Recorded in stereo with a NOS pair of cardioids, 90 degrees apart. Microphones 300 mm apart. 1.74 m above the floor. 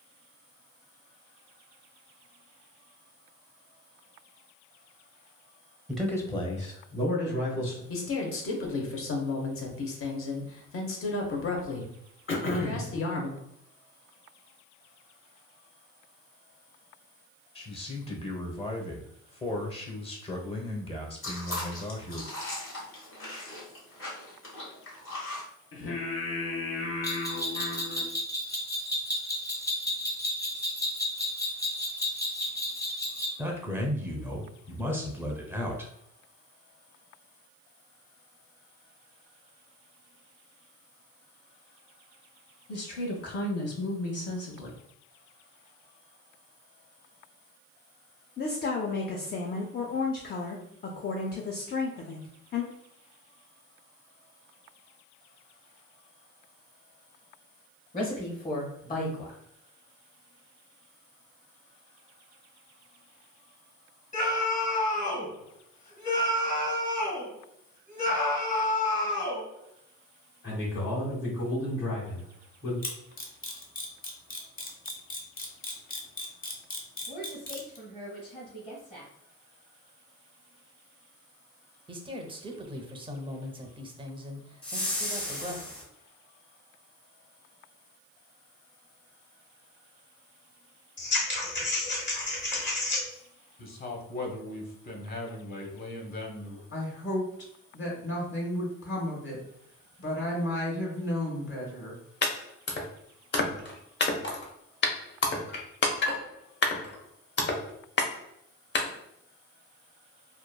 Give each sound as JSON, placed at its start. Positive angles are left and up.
{"t": 5.9, "sound": "a man speaking", "azimuth_deg": -5, "distance_m": 0.7}
{"t": 7.9, "sound": "a man speaking", "azimuth_deg": 50, "distance_m": 0.9}
{"t": 12.3, "sound": "throat clearing", "azimuth_deg": 40, "distance_m": 0.8}
{"t": 17.6, "sound": "a man speaking", "azimuth_deg": 20, "distance_m": 0.9}
{"t": 21.2, "sound": "chewing", "azimuth_deg": 45, "distance_m": 1.3}
{"t": 25.7, "sound": "singing", "azimuth_deg": 50, "distance_m": 0.9}
{"t": 27.0, "sound": "a bell", "azimuth_deg": 10, "distance_m": 1.0}
{"t": 33.4, "sound": "a man speaking", "azimuth_deg": -10, "distance_m": 0.8}
{"t": 42.7, "sound": "a woman speaking", "azimuth_deg": 55, "distance_m": 1.1}
{"t": 48.4, "sound": "a woman speaking", "azimuth_deg": 35, "distance_m": 0.5}
{"t": 57.9, "sound": "a man speaking", "azimuth_deg": 30, "distance_m": 1.3}
{"t": 64.1, "sound": "a scream", "azimuth_deg": 25, "distance_m": 1.8}
{"t": 70.4, "sound": "a man speaking", "azimuth_deg": 45, "distance_m": 1.6}
{"t": 72.8, "sound": "a camera shutter", "azimuth_deg": 30, "distance_m": 0.8}
{"t": 77.1, "sound": "a woman speaking", "azimuth_deg": 30, "distance_m": 1.3}
{"t": 81.9, "sound": "a man speaking", "azimuth_deg": -15, "distance_m": 0.6}
{"t": 84.6, "sound": "a whoosh", "azimuth_deg": 20, "distance_m": 1.4}
{"t": 91.0, "sound": "scissors", "azimuth_deg": 35, "distance_m": 1.5}
{"t": 93.6, "sound": "a man speaking", "azimuth_deg": 30, "distance_m": 0.9}
{"t": 96.7, "sound": "a woman speaking", "azimuth_deg": 40, "distance_m": 1.2}
{"t": 102.2, "sound": "chopping", "azimuth_deg": 35, "distance_m": 0.8}